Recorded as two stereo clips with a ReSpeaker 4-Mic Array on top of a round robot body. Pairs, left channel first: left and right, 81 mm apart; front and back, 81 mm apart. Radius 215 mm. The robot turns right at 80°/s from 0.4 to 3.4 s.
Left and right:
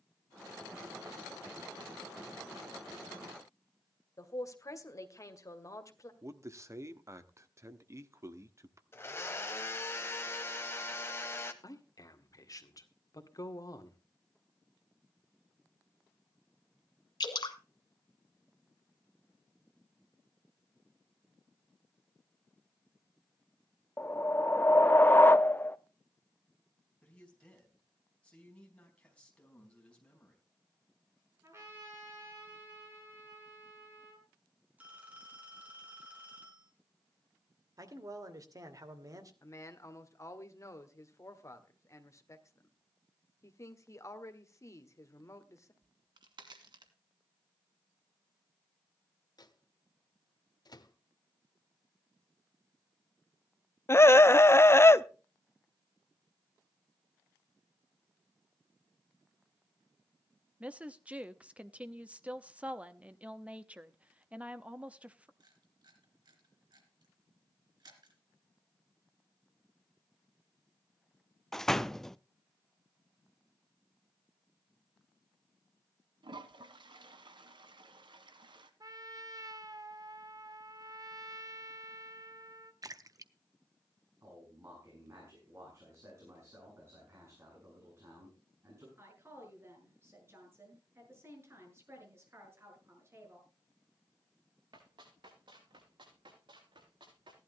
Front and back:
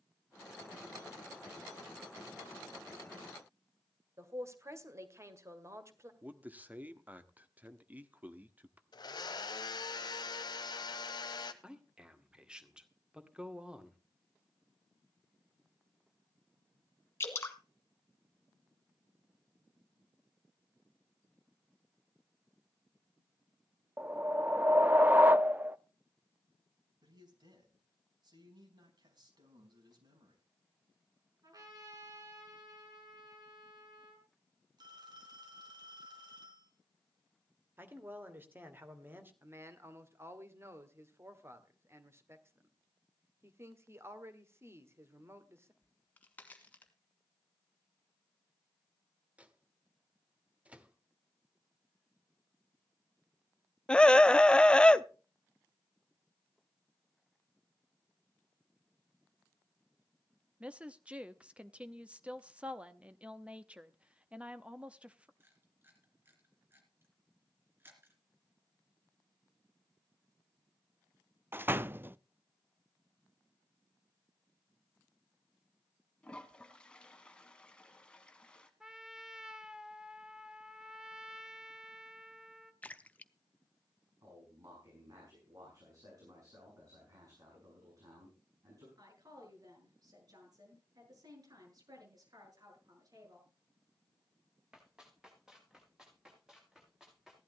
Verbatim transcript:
The horse presently came to a large pla- Would the same act tend equally to... I am patient, but go on. But he is dead, so you need not cast stones at his memory. I can well understand how a man... A man almost always knows his forefathers and respects them. He thinks he already sees his remote descent. Missus Jukes continues still sullen and ill-natured, and I am almost afraid... Mocking magic watch, I said to myself as I passed out of the little town, and took... I call you then, said Johnson, at the same time spreading his cards out upon the table.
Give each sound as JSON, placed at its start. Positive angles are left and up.
{"t": 4.2, "sound": "a man speaking", "azimuth_deg": 130, "distance_m": 2.0}
{"t": 6.2, "sound": "a man speaking", "azimuth_deg": -120, "distance_m": 1.4}
{"t": 8.9, "sound": "a blender", "azimuth_deg": 30, "distance_m": 0.6}
{"t": 11.6, "sound": "a man speaking", "azimuth_deg": 105, "distance_m": 2.0}
{"t": 17.2, "sound": "dripping", "azimuth_deg": 55, "distance_m": 1.2}
{"t": 24.0, "sound": "a whoosh", "azimuth_deg": 130, "distance_m": 0.8}
{"t": 27.0, "sound": "a man speaking", "azimuth_deg": 165, "distance_m": 4.5}
{"t": 31.4, "sound": "a trumpet", "azimuth_deg": -145, "distance_m": 6.5}
{"t": 34.8, "sound": "a phone ringing", "azimuth_deg": -160, "distance_m": 4.5}
{"t": 37.8, "sound": "a man speaking", "azimuth_deg": -120, "distance_m": 2.5}
{"t": 39.4, "sound": "a man speaking", "azimuth_deg": 130, "distance_m": 2.0}
{"t": 45.8, "sound": "a crack", "azimuth_deg": -70, "distance_m": 1.3}
{"t": 49.4, "sound": "a microwave", "azimuth_deg": 110, "distance_m": 1.4}
{"t": 53.9, "sound": "a scream", "azimuth_deg": 70, "distance_m": 0.8}
{"t": 60.6, "sound": "a woman speaking", "azimuth_deg": -135, "distance_m": 1.2}
{"t": 65.4, "sound": "a camera shutter", "azimuth_deg": -120, "distance_m": 3.0}
{"t": 71.5, "sound": "a door slam", "azimuth_deg": 170, "distance_m": 0.6}
{"t": 76.2, "sound": "a toilet flushing", "azimuth_deg": -80, "distance_m": 1.1}
{"t": 78.8, "sound": "a trumpet", "azimuth_deg": -100, "distance_m": 1.4}
{"t": 82.8, "sound": "a splash", "azimuth_deg": -70, "distance_m": 1.0}
{"t": 84.2, "sound": "a man speaking", "azimuth_deg": -140, "distance_m": 7.0}
{"t": 89.0, "sound": "a woman speaking", "azimuth_deg": -145, "distance_m": 8.0}
{"t": 94.7, "sound": "running footsteps", "azimuth_deg": -100, "distance_m": 4.5}